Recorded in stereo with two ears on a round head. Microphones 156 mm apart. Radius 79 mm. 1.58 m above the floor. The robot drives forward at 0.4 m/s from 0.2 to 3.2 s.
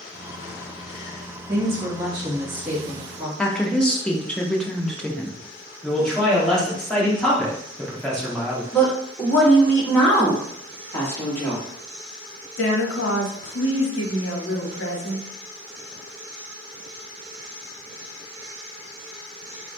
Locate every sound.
1.5 s a woman speaking: 35° right (ahead or behind), 1.3 m; by 3.3 s 20° right (ahead or behind), 1.8 m
3.4 s a woman speaking: 5° left (ahead or behind), 0.6 m
5.8 s a man speaking: 5° left (ahead or behind), 1.1 m
8.7 s a woman speaking: 15° left (ahead or behind), 1.1 m
12.6 s a woman speaking: 70° left (ahead or behind), 0.7 m